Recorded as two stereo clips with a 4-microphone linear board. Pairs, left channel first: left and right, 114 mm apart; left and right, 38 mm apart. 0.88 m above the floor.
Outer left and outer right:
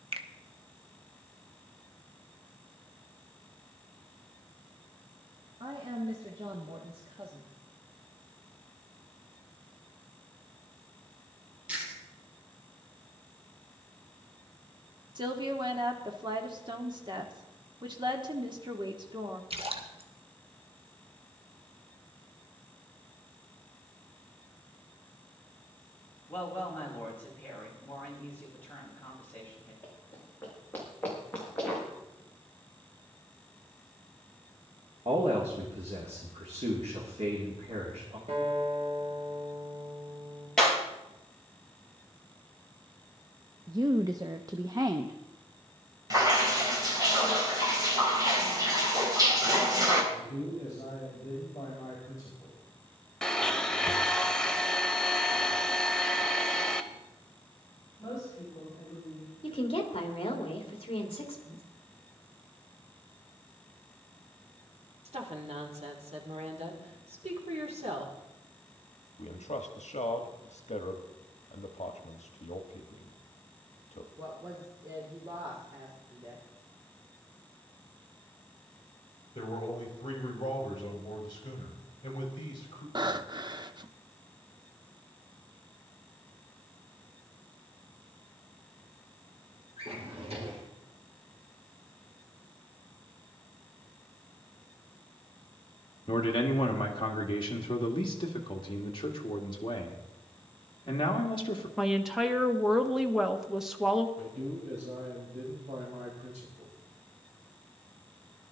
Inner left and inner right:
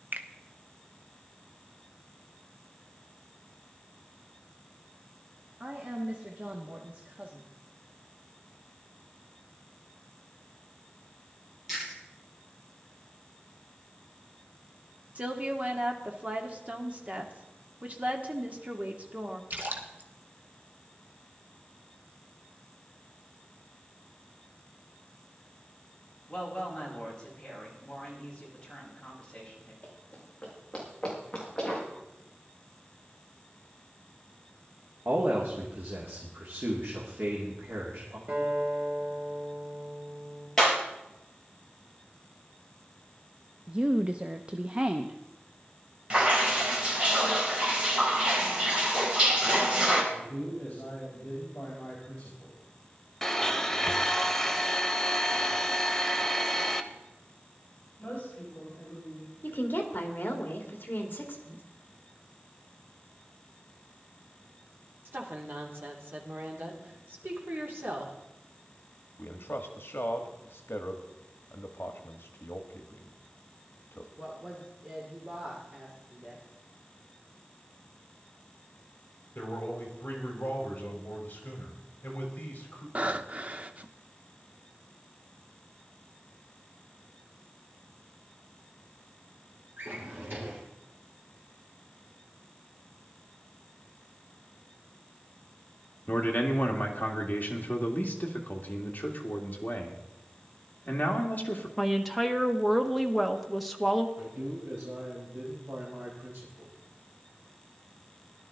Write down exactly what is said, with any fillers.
I am Mister John Morton's cousin. Sylvia went up the flight of stone steps, which led to Mister Waite's door. Well, well, my lord, said Harry, more uneasy at the turn the conversation took. All else we possess and pursue shall fade and perish. You deserve to be hanged. Do as I am bidden by my principal. Most people agree. You can get by railway for three and sixpence. Stuff and nonsense, said Miranda. Speak for yourself. We entrust the shard, the scarab, and the parchments to your keeping. So what was did he rob? Asked the deck. There were only three revolvers on board the schooner, and with these Nor did anyone of my congregation feel the least difficulty in the churchwarden's way. And now I must refer. My entire worldly wealth was swallowed. I do as I am bidden by my principal.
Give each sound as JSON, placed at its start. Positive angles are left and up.
{"t": 0.1, "sound": "a finger snap", "side_deg": -50, "distance_m": 0.9}
{"t": 5.6, "sound": "a woman speaking", "side_deg": -50, "distance_m": 1.6}
{"t": 11.7, "sound": "chewing", "side_deg": -10, "distance_m": 9.5}
{"t": 15.2, "sound": "a woman speaking", "side_deg": -40, "distance_m": 1.7}
{"t": 19.5, "sound": "a splash", "side_deg": -55, "distance_m": 1.6}
{"t": 26.3, "sound": "a woman speaking", "side_deg": 15, "distance_m": 5.0}
{"t": 29.8, "sound": "running footsteps", "side_deg": 25, "distance_m": 4.5}
{"t": 35.0, "sound": "a man speaking", "side_deg": -65, "distance_m": 2.5}
{"t": 38.3, "sound": "a guitar", "side_deg": -60, "distance_m": 3.5}
{"t": 40.6, "sound": "breaking glass", "side_deg": 5, "distance_m": 6.0}
{"t": 43.7, "sound": "a woman speaking", "side_deg": -30, "distance_m": 0.6}
{"t": 46.1, "sound": "dripping", "side_deg": -30, "distance_m": 3.5}
{"t": 50.1, "sound": "a man speaking", "side_deg": 35, "distance_m": 4.0}
{"t": 53.2, "sound": "a blender", "side_deg": 10, "distance_m": 0.9}
{"t": 58.0, "sound": "a woman speaking", "side_deg": 35, "distance_m": 6.0}
{"t": 59.4, "sound": "a woman speaking", "side_deg": 50, "distance_m": 2.5}
{"t": 65.0, "sound": "a woman speaking", "side_deg": -60, "distance_m": 2.5}
{"t": 69.2, "sound": "a man speaking", "side_deg": 75, "distance_m": 1.2}
{"t": 74.2, "sound": "a woman speaking", "side_deg": -30, "distance_m": 2.5}
{"t": 79.3, "sound": "a man speaking", "side_deg": 40, "distance_m": 4.5}
{"t": 83.0, "sound": "breathing", "side_deg": -40, "distance_m": 0.6}
{"t": 89.8, "sound": "a drawer", "side_deg": -55, "distance_m": 4.5}
{"t": 96.1, "sound": "a man speaking", "side_deg": 45, "distance_m": 2.0}
{"t": 101.8, "sound": "a woman speaking", "side_deg": 0, "distance_m": 1.3}
{"t": 104.2, "sound": "a man speaking", "side_deg": -65, "distance_m": 4.0}